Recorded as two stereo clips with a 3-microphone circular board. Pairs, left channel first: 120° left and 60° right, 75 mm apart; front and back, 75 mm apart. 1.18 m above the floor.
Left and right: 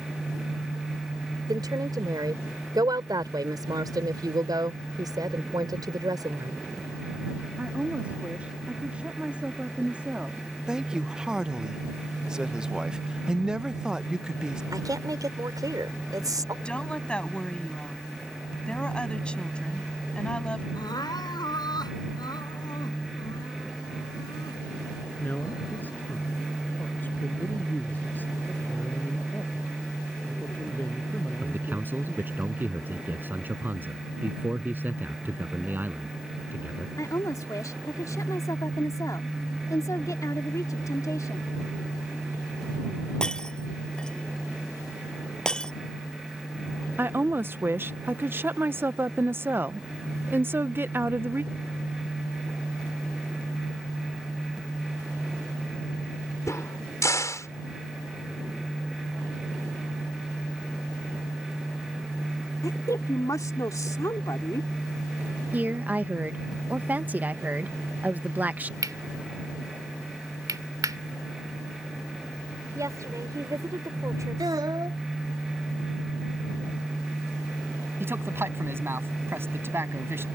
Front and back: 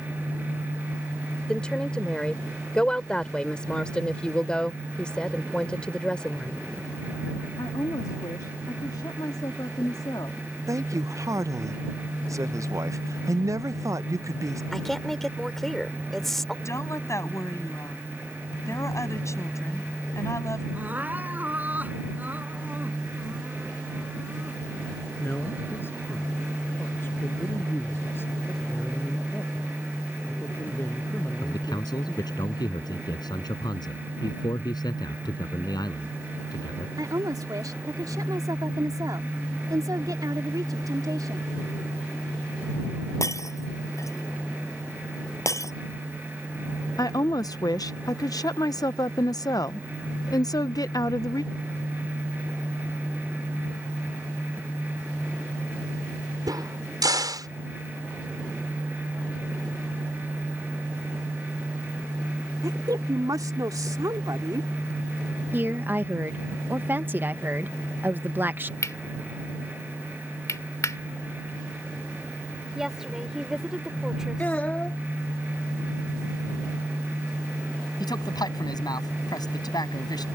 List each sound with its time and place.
1.5 s a woman speaking: 75° right
7.6 s a woman speaking: 10° left
10.7 s a man speaking: 140° right
14.7 s a woman speaking: 85° right
16.6 s a woman speaking: 45° left
20.7 s crying: 115° left
25.2 s a man speaking: 55° left
31.4 s a man speaking: straight ahead
37.0 s a woman speaking: 155° left
43.2 s breaking glass: 40° left
47.0 s a woman speaking: 5° right
56.5 s a crack: 160° left
62.6 s a woman speaking: 155° left
65.5 s a woman speaking: 120° right
68.8 s cutlery clinking: 35° right
72.8 s a woman speaking: 95° right
74.4 s a child speaking: 65° right
78.0 s a man speaking: 5° right